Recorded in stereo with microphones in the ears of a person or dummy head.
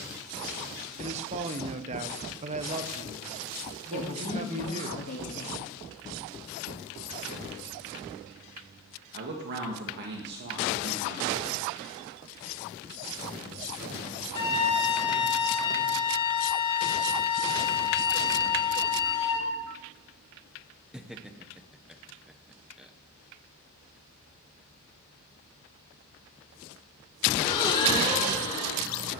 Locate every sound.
1.0 s a man speaking: 40° right (ahead or behind), 1.1 m
3.9 s a woman speaking: 45° left (ahead or behind), 3 m
9.1 s a man speaking: 60° right (ahead or behind), 1.8 m
14.3 s a flute: 25° left (ahead or behind), 2.5 m
20.9 s laughter: 5° right (ahead or behind), 1.3 m
27.4 s a gasp: 25° left (ahead or behind), 4.5 m